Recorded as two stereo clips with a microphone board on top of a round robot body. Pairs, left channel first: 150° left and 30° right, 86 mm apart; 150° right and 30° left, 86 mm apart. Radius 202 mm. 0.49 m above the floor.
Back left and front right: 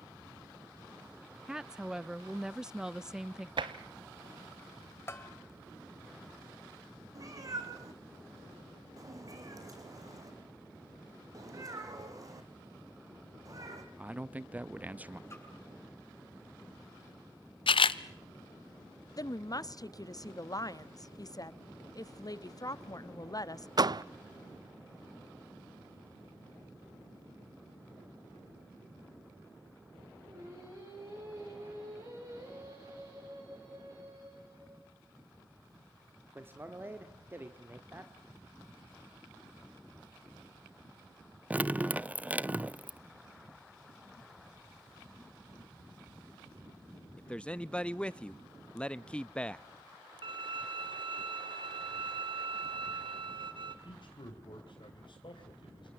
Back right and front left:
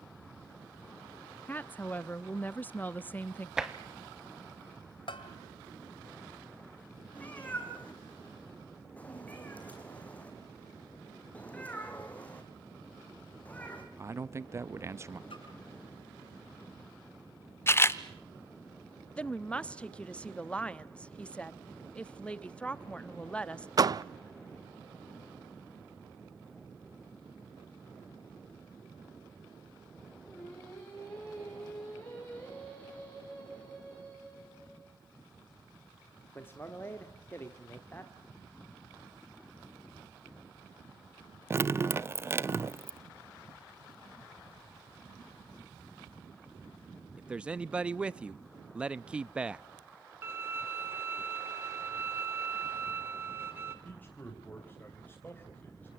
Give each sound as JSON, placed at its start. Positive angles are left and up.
{"t": 1.5, "sound": "a woman speaking", "azimuth_deg": -105, "distance_m": 0.8}
{"t": 3.6, "sound": "tapping", "azimuth_deg": -55, "distance_m": 0.5}
{"t": 5.1, "sound": "a bell", "azimuth_deg": -150, "distance_m": 2.0}
{"t": 7.2, "sound": "a cat meowing", "azimuth_deg": -75, "distance_m": 3.0}
{"t": 14.0, "sound": "a man speaking", "azimuth_deg": 25, "distance_m": 0.9}
{"t": 15.3, "sound": "a splash", "azimuth_deg": -150, "distance_m": 7.5}
{"t": 17.7, "sound": "a camera shutter", "azimuth_deg": 150, "distance_m": 0.5}
{"t": 19.2, "sound": "a woman speaking", "azimuth_deg": 135, "distance_m": 1.1}
{"t": 23.8, "sound": "a door slam", "azimuth_deg": -5, "distance_m": 0.7}
{"t": 30.2, "sound": "singing", "azimuth_deg": -75, "distance_m": 9.0}
{"t": 36.4, "sound": "a man speaking", "azimuth_deg": -90, "distance_m": 2.0}
{"t": 41.5, "sound": "dripping", "azimuth_deg": 20, "distance_m": 0.8}
{"t": 47.2, "sound": "a man speaking", "azimuth_deg": 90, "distance_m": 0.7}
{"t": 50.2, "sound": "a violin", "azimuth_deg": -30, "distance_m": 1.9}
{"t": 53.9, "sound": "a man speaking", "azimuth_deg": 140, "distance_m": 3.5}